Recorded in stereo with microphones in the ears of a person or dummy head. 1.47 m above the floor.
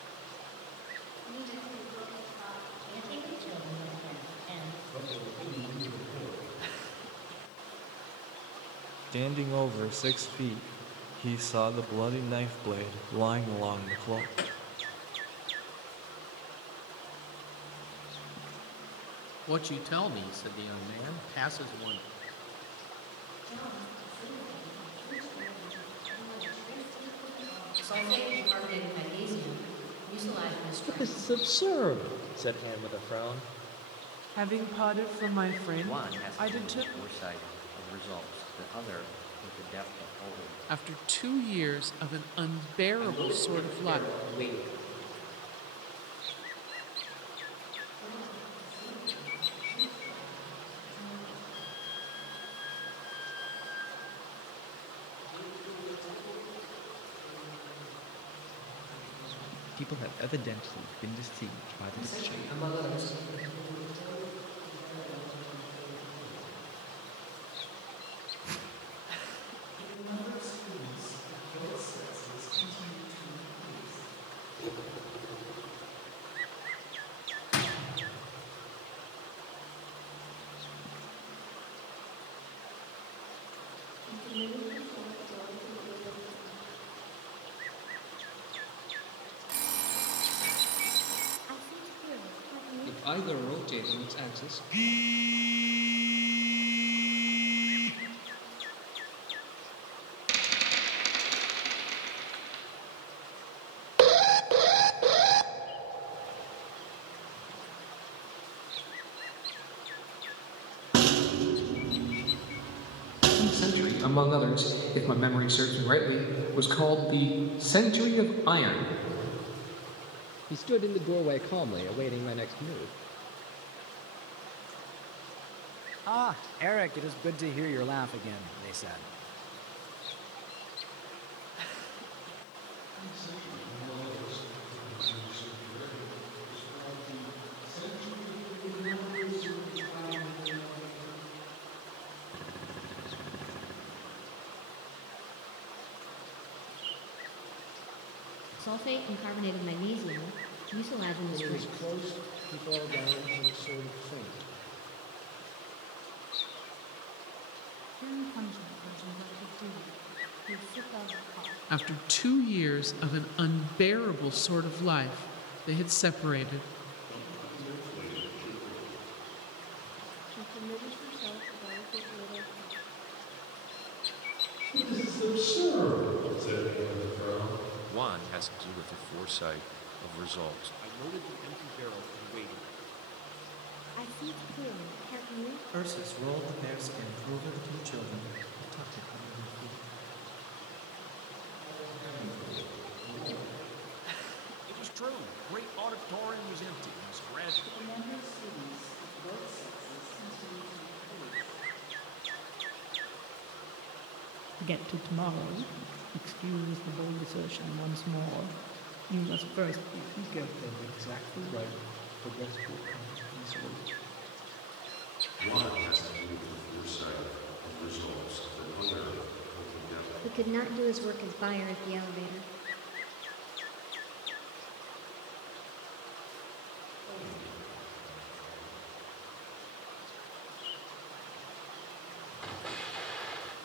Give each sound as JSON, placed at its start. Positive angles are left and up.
{"t": 1.2, "sound": "a woman speaking", "side_deg": -20, "distance_m": 5.5}
{"t": 2.9, "sound": "a woman speaking", "side_deg": -40, "distance_m": 7.5}
{"t": 4.9, "sound": "a man speaking", "side_deg": -5, "distance_m": 5.0}
{"t": 9.1, "sound": "a man speaking", "side_deg": -35, "distance_m": 0.7}
{"t": 14.4, "sound": "a gunshot", "side_deg": 35, "distance_m": 0.6}
{"t": 19.5, "sound": "a man speaking", "side_deg": 65, "distance_m": 0.9}
{"t": 23.4, "sound": "a woman speaking", "side_deg": 35, "distance_m": 8.5}
{"t": 27.8, "sound": "a woman speaking", "side_deg": -85, "distance_m": 6.5}
{"t": 30.9, "sound": "a man speaking", "side_deg": 20, "distance_m": 1.1}
{"t": 34.4, "sound": "a woman speaking", "side_deg": -65, "distance_m": 1.4}
{"t": 35.8, "sound": "a man speaking", "side_deg": 10, "distance_m": 1.7}
{"t": 40.7, "sound": "a woman speaking", "side_deg": -45, "distance_m": 0.5}
{"t": 43.0, "sound": "a man speaking", "side_deg": 50, "distance_m": 4.5}
{"t": 48.0, "sound": "a woman speaking", "side_deg": 25, "distance_m": 9.5}
{"t": 51.5, "sound": "a flute", "side_deg": 65, "distance_m": 1.8}
{"t": 55.2, "sound": "a woman speaking", "side_deg": 85, "distance_m": 5.0}
{"t": 59.8, "sound": "a man speaking", "side_deg": 50, "distance_m": 0.7}
{"t": 61.9, "sound": "a man speaking", "side_deg": 25, "distance_m": 4.5}
{"t": 63.5, "sound": "a man speaking", "side_deg": -45, "distance_m": 8.0}
{"t": 68.4, "sound": "a whoosh", "side_deg": -50, "distance_m": 1.2}
{"t": 69.8, "sound": "a woman speaking", "side_deg": 55, "distance_m": 9.0}
{"t": 74.6, "sound": "cutlery clinking", "side_deg": 20, "distance_m": 2.5}
{"t": 77.5, "sound": "a door slam", "side_deg": 55, "distance_m": 1.9}
{"t": 84.0, "sound": "a woman speaking", "side_deg": -15, "distance_m": 6.5}
{"t": 89.5, "sound": "an alarm clock", "side_deg": -40, "distance_m": 0.9}
{"t": 91.5, "sound": "a woman speaking", "side_deg": -75, "distance_m": 2.0}
{"t": 92.8, "sound": "a man speaking", "side_deg": 30, "distance_m": 2.0}
{"t": 94.7, "sound": "a phone buzzing", "side_deg": 15, "distance_m": 0.8}
{"t": 100.3, "sound": "a rattle", "side_deg": -55, "distance_m": 2.5}
{"t": 104.0, "sound": "an alarm", "side_deg": -75, "distance_m": 1.0}
{"t": 110.9, "sound": "a rattle", "side_deg": -85, "distance_m": 0.5}
{"t": 113.4, "sound": "a man speaking", "side_deg": 20, "distance_m": 2.0}
{"t": 120.5, "sound": "a man speaking", "side_deg": 40, "distance_m": 0.5}
{"t": 126.1, "sound": "a man speaking", "side_deg": -50, "distance_m": 0.5}
{"t": 132.9, "sound": "a man speaking", "side_deg": 50, "distance_m": 7.5}
{"t": 138.4, "sound": "a woman speaking", "side_deg": 40, "distance_m": 6.5}
{"t": 142.3, "sound": "a gunshot", "side_deg": -15, "distance_m": 2.0}
{"t": 148.6, "sound": "a woman speaking", "side_deg": 60, "distance_m": 1.1}
{"t": 151.3, "sound": "a man speaking", "side_deg": 25, "distance_m": 2.0}
{"t": 158.0, "sound": "a woman speaking", "side_deg": -65, "distance_m": 1.8}
{"t": 161.7, "sound": "a woman speaking", "side_deg": 75, "distance_m": 0.6}
{"t": 167.1, "sound": "a man speaking", "side_deg": 40, "distance_m": 4.5}
{"t": 170.3, "sound": "a woman speaking", "side_deg": 5, "distance_m": 2.0}
{"t": 174.7, "sound": "a man speaking", "side_deg": 45, "distance_m": 8.0}
{"t": 177.9, "sound": "a man speaking", "side_deg": -65, "distance_m": 1.0}
{"t": 180.8, "sound": "a man speaking", "side_deg": -45, "distance_m": 1.4}
{"t": 184.0, "sound": "a woman speaking", "side_deg": 35, "distance_m": 1.0}
{"t": 185.7, "sound": "a man speaking", "side_deg": -60, "distance_m": 2.5}
{"t": 191.6, "sound": "a man speaking", "side_deg": -25, "distance_m": 10.0}
{"t": 194.7, "sound": "a man speaking", "side_deg": -80, "distance_m": 1.2}
{"t": 197.7, "sound": "a woman speaking", "side_deg": 40, "distance_m": 2.5}
{"t": 204.6, "sound": "a woman speaking", "side_deg": -70, "distance_m": 0.9}
{"t": 209.9, "sound": "a man speaking", "side_deg": 15, "distance_m": 2.5}
{"t": 215.4, "sound": "a man speaking", "side_deg": 75, "distance_m": 4.5}
{"t": 220.2, "sound": "a woman speaking", "side_deg": -50, "distance_m": 1.2}
{"t": 227.0, "sound": "a man speaking", "side_deg": -45, "distance_m": 5.5}
{"t": 232.4, "sound": "an explosion", "side_deg": 5, "distance_m": 1.4}